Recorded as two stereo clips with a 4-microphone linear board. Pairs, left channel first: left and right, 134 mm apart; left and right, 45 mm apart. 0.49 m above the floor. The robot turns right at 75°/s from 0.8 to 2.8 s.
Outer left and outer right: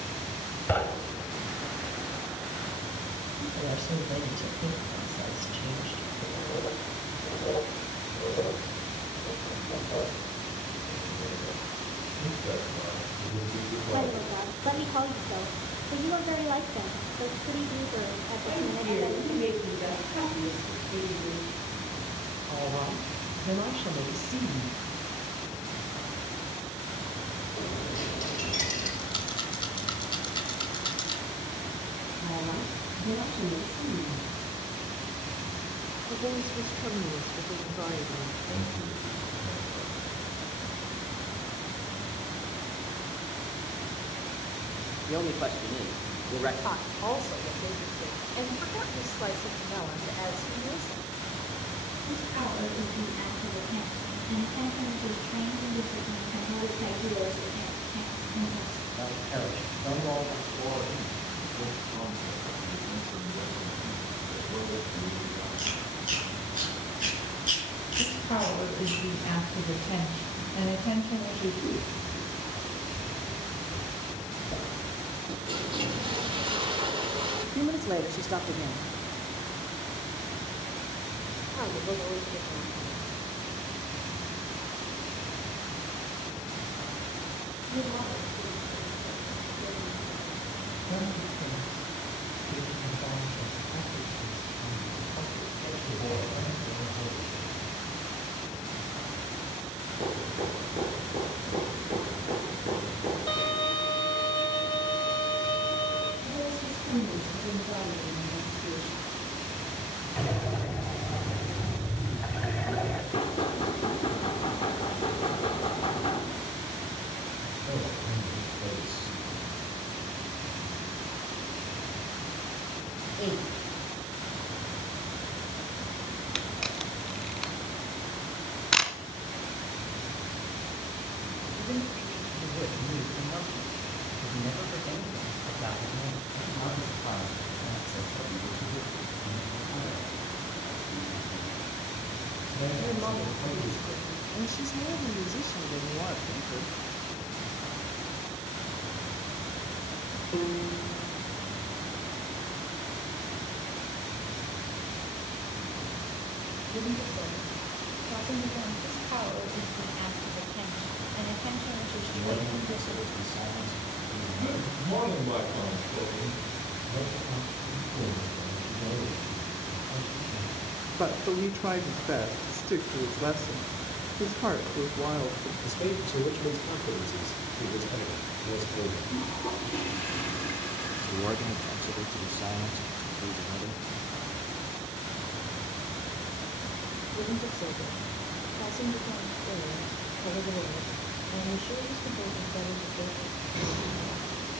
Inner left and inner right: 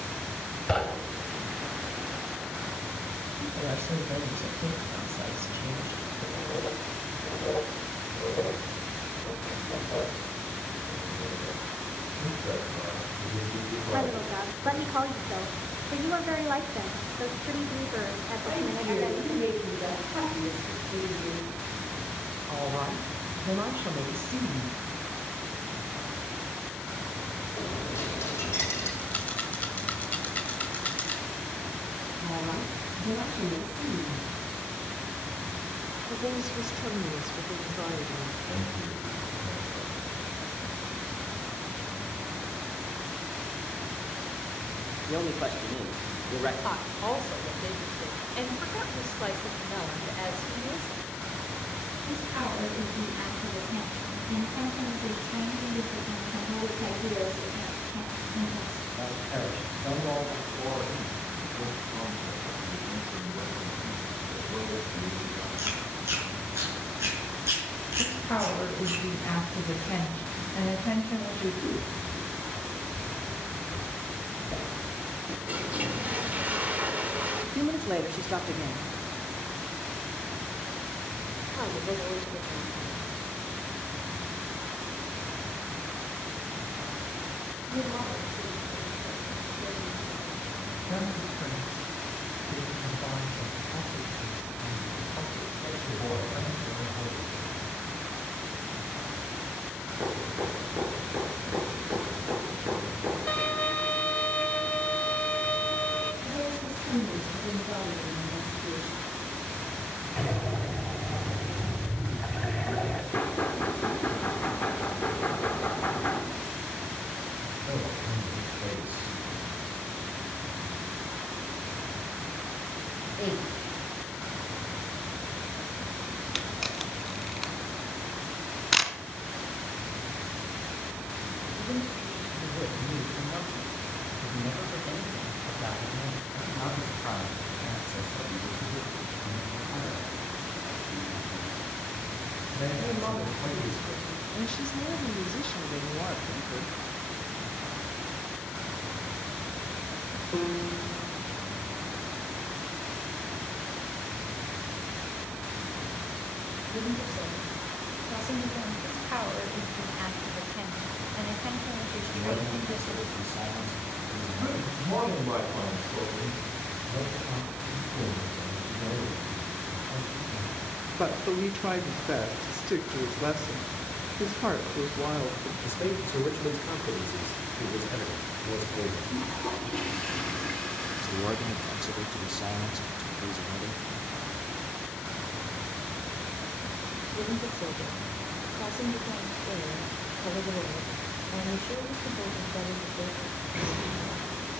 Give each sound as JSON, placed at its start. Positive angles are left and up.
{"t": 0.7, "sound": "knocking", "side_deg": 15, "distance_m": 1.5}
{"t": 3.4, "sound": "a woman speaking", "side_deg": -70, "distance_m": 2.0}
{"t": 6.2, "sound": "writing", "side_deg": 35, "distance_m": 1.2}
{"t": 12.2, "sound": "a man speaking", "side_deg": -75, "distance_m": 5.0}
{"t": 13.9, "sound": "a woman speaking", "side_deg": -45, "distance_m": 1.1}
{"t": 18.4, "sound": "a woman speaking", "side_deg": -65, "distance_m": 3.0}
{"t": 22.5, "sound": "a woman speaking", "side_deg": -60, "distance_m": 1.8}
{"t": 27.6, "sound": "a dropped coin", "side_deg": 75, "distance_m": 4.0}
{"t": 29.0, "sound": "a rattle", "side_deg": 35, "distance_m": 1.5}
{"t": 32.2, "sound": "a woman speaking", "side_deg": -65, "distance_m": 6.5}
{"t": 36.1, "sound": "a woman speaking", "side_deg": -10, "distance_m": 1.2}
{"t": 38.4, "sound": "a man speaking", "side_deg": -35, "distance_m": 5.0}
{"t": 45.1, "sound": "a man speaking", "side_deg": 5, "distance_m": 1.4}
{"t": 46.6, "sound": "a woman speaking", "side_deg": 25, "distance_m": 1.5}
{"t": 52.1, "sound": "a woman speaking", "side_deg": -80, "distance_m": 7.5}
{"t": 58.9, "sound": "a man speaking", "side_deg": 10, "distance_m": 3.0}
{"t": 60.5, "sound": "a man speaking", "side_deg": -40, "distance_m": 4.0}
{"t": 65.6, "sound": "chewing", "side_deg": -75, "distance_m": 5.5}
{"t": 68.0, "sound": "a woman speaking", "side_deg": 45, "distance_m": 2.5}
{"t": 71.6, "sound": "scissors", "side_deg": 40, "distance_m": 1.1}
{"t": 75.3, "sound": "a toilet flushing", "side_deg": -40, "distance_m": 1.1}
{"t": 77.5, "sound": "a man speaking", "side_deg": -25, "distance_m": 1.0}
{"t": 81.5, "sound": "a woman speaking", "side_deg": 10, "distance_m": 1.5}
{"t": 87.7, "sound": "a woman speaking", "side_deg": -85, "distance_m": 7.0}
{"t": 90.9, "sound": "a man speaking", "side_deg": 70, "distance_m": 2.5}
{"t": 95.6, "sound": "a man speaking", "side_deg": 75, "distance_m": 4.0}
{"t": 100.0, "sound": "dripping", "side_deg": -75, "distance_m": 8.5}
{"t": 103.3, "sound": "a violin", "side_deg": 35, "distance_m": 1.4}
{"t": 106.2, "sound": "a woman speaking", "side_deg": -85, "distance_m": 10.0}
{"t": 110.2, "sound": "breathing", "side_deg": 10, "distance_m": 1.2}
{"t": 113.1, "sound": "knocking", "side_deg": 40, "distance_m": 0.9}
{"t": 117.4, "sound": "a man speaking", "side_deg": -45, "distance_m": 3.0}
{"t": 123.2, "sound": "a woman speaking", "side_deg": 55, "distance_m": 2.5}
{"t": 126.3, "sound": "a camera shutter", "side_deg": 5, "distance_m": 1.3}
{"t": 131.6, "sound": "a man speaking", "side_deg": -15, "distance_m": 2.5}
{"t": 136.3, "sound": "a man speaking", "side_deg": 50, "distance_m": 3.0}
{"t": 142.8, "sound": "a woman speaking", "side_deg": -15, "distance_m": 2.0}
{"t": 144.3, "sound": "a woman speaking", "side_deg": 25, "distance_m": 1.0}
{"t": 150.3, "sound": "a piano", "side_deg": 60, "distance_m": 1.6}
{"t": 156.7, "sound": "a woman speaking", "side_deg": -10, "distance_m": 2.5}
{"t": 158.8, "sound": "a woman speaking", "side_deg": -45, "distance_m": 1.7}
{"t": 162.0, "sound": "a man speaking", "side_deg": -70, "distance_m": 3.5}
{"t": 164.4, "sound": "a man speaking", "side_deg": -70, "distance_m": 5.5}
{"t": 166.9, "sound": "a man speaking", "side_deg": -60, "distance_m": 3.0}
{"t": 171.0, "sound": "a woman speaking", "side_deg": -20, "distance_m": 1.1}
{"t": 175.6, "sound": "a man speaking", "side_deg": 55, "distance_m": 1.8}
{"t": 179.1, "sound": "a toilet flushing", "side_deg": 15, "distance_m": 5.5}
{"t": 180.9, "sound": "a man speaking", "side_deg": -15, "distance_m": 0.8}
{"t": 187.2, "sound": "a woman speaking", "side_deg": 60, "distance_m": 1.4}
{"t": 193.5, "sound": "an explosion", "side_deg": -35, "distance_m": 3.5}